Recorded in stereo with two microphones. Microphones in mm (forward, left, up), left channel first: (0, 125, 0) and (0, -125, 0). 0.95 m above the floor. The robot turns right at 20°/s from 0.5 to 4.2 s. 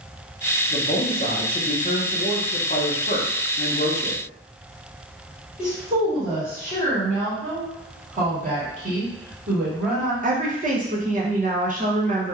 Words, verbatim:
The bull's eye should be turned towards the fire first and rotated. He's fooled us, sure, Malcolm, called back Keith, who had run on. Every face looking at me now I shall remember.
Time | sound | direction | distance
0.7 | a man speaking | 55° left | 0.8 m
5.6 | a woman speaking | 30° right (ahead or behind) | 1.5 m
10.2 | a woman speaking | 30° right (ahead or behind) | 0.6 m